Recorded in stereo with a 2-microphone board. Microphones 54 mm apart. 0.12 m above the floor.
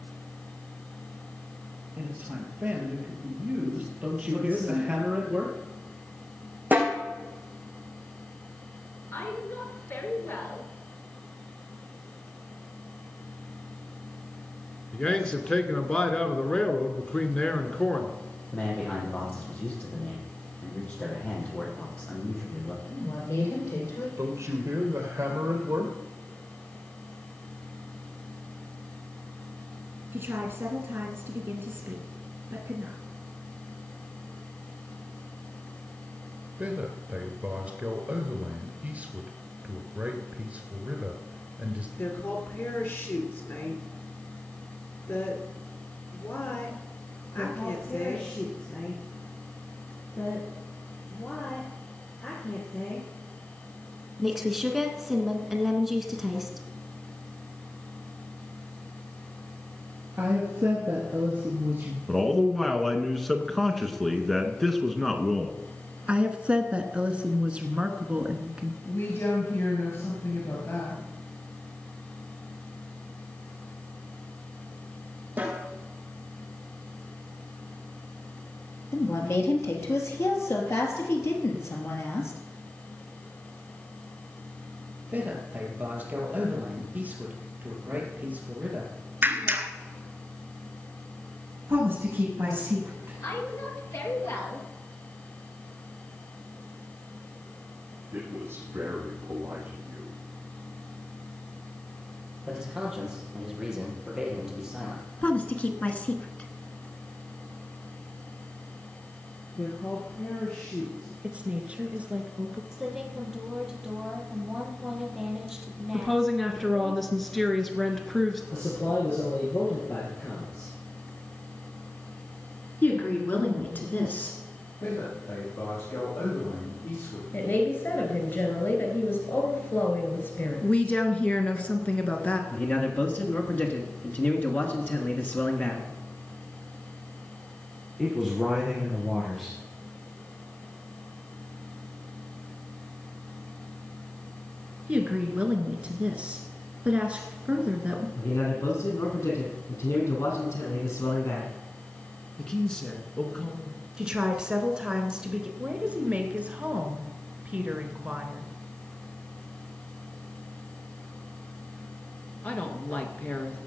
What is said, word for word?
And it's time fan that could be used. Don't you hear the hammer at work? I'm not very well. The Yanks have taken a bite out of the railroad between there and Corinth. The man behind the boxes was used to the name and reached out a hand toward a box unusually looking. What made him take to it? Don't you hear the hammer at work? He tried several times to begin to speak, but could not. Better, they advised, go overland eastward to a great peaceful river and just... They're called parachutes, mate. But why? They're I can't say. Parachutes, mate. But why? I can't say. Mixed with sugar, cinnamon, and lemon juice to taste. I have said that Elsie was you. But all the while I knew subconsciously that this was not Wilma. I have said that Ellison was remarkable and can... We down here know something about that. And what made him take to his heels so fast if he didn't, someone asked. Better, they advised, go overland eastward to a great peaceful river. Promise to keep my secret. I'm not very well. It was very polite of you. But his conscience and his reason forbade him to be silent. Promise to keep my secret. They're called parachutes. Its nature is like open. Slipping from door to door from one point of vantage to the next. Supposing, after all, this mysterious rent proves the supply was only voted by the Commons. He agreed willingly to this. Better, they advised, go overland eastward. It may be said of him generally that he was overflowing with spirit. We down here know something about that. He neither boasted nor predicted, continuing to watch intently the swelling battle. It was writhing in the waters. He agreed willingly to this, but asked further that he neither boasted nor predicted, continuing to watch intently the swelling battle. The king said, "O come." He tried several times to begin. Where does he make his home? Peter inquired. I don't like Paris.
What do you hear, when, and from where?
2.0 s a man speaking: 30° right (ahead or behind), 3 m
4.0 s a man speaking: 20° right (ahead or behind), 3 m
6.7 s a snare drum: 30° right (ahead or behind), 5.5 m
9.1 s a woman speaking: 45° left (ahead or behind), 2.0 m
14.9 s a man speaking: 20° left (ahead or behind), 1.3 m
18.5 s a man speaking: 30° left (ahead or behind), 4.5 m
22.9 s a woman speaking: 75° left (ahead or behind), 5 m
24.2 s a man speaking: 65° right (ahead or behind), 3 m
30.1 s a woman speaking: 50° right (ahead or behind), 1.8 m
36.6 s a man speaking: 30° right (ahead or behind), 1.4 m
42.0 s a woman speaking: 45° left (ahead or behind), 2.5 m
47.3 s a woman speaking: 35° left (ahead or behind), 2.5 m
54.2 s a woman speaking: 5° right (ahead or behind), 1.4 m
60.2 s a woman speaking: 40° right (ahead or behind), 2 m
62.1 s a man speaking: 5° left (ahead or behind), 1.1 m
66.1 s a woman speaking: 25° right (ahead or behind), 1.1 m
68.8 s a woman speaking: 50° left (ahead or behind), 2.5 m
75.4 s a snare drum: 30° right (ahead or behind), 5 m
78.9 s a woman speaking: 60° left (ahead or behind), 2.5 m
85.1 s a man speaking: 30° right (ahead or behind), 3.5 m
89.2 s a clap: 40° right (ahead or behind), 1.1 m
91.7 s a woman speaking: 45° right (ahead or behind), 7.5 m
93.2 s a woman speaking: 60° left (ahead or behind), 2.5 m
98.1 s a man speaking: 45° right (ahead or behind), 5.5 m
102.5 s a man speaking: 5° right (ahead or behind), 3.5 m
105.2 s a woman speaking: 30° left (ahead or behind), 1.1 m
109.5 s a woman speaking: 40° left (ahead or behind), 2.5 m
111.2 s a woman speaking: 25° right (ahead or behind), 1.6 m
112.7 s a woman speaking: 10° right (ahead or behind), 3.5 m
115.9 s a woman speaking: 5° left (ahead or behind), 1.6 m
118.5 s a man speaking: 45° left (ahead or behind), 3.5 m
122.8 s a woman speaking: 35° left (ahead or behind), 1.9 m
124.8 s a man speaking: 70° left (ahead or behind), 6.5 m
127.3 s a woman speaking: 40° left (ahead or behind), 2.5 m
130.6 s a woman speaking: 30° left (ahead or behind), 1.5 m
132.5 s a man speaking: 35° left (ahead or behind), 1.5 m
138.0 s a man speaking: centre (ahead or behind), 2 m
144.9 s a woman speaking: 25° right (ahead or behind), 1.4 m
148.2 s a man speaking: 65° left (ahead or behind), 4 m
152.4 s a man speaking: 20° left (ahead or behind), 1.6 m
154.0 s a woman speaking: 15° right (ahead or behind), 1.4 m
155.6 s a woman speaking: 30° right (ahead or behind), 1.3 m
162.4 s a woman speaking: 35° left (ahead or behind), 1.6 m